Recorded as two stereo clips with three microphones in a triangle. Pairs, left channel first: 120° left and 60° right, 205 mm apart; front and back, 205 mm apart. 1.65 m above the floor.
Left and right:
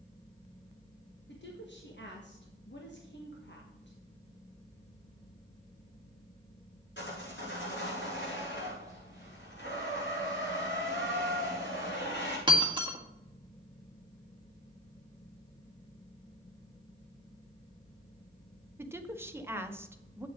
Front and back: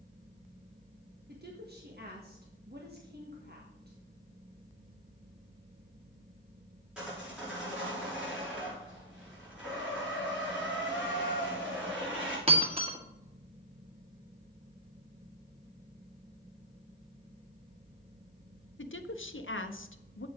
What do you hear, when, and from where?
1.3 s a woman speaking: 145° left, 1.6 m
7.0 s sawing: 95° left, 6 m
12.5 s breaking glass: 125° right, 1.6 m
18.8 s a woman speaking: 20° left, 1.0 m